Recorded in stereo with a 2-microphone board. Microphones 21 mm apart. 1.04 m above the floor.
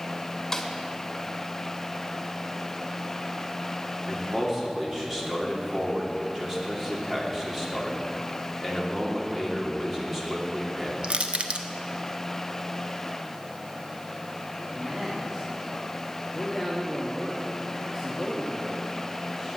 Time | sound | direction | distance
0.5 | a snare drum | 20° left (ahead or behind) | 1.3 m
4.1 | a man speaking | 10° right (ahead or behind) | 3 m
11.0 | crushing | 60° right (ahead or behind) | 0.9 m
14.6 | a man speaking | 15° right (ahead or behind) | 1.7 m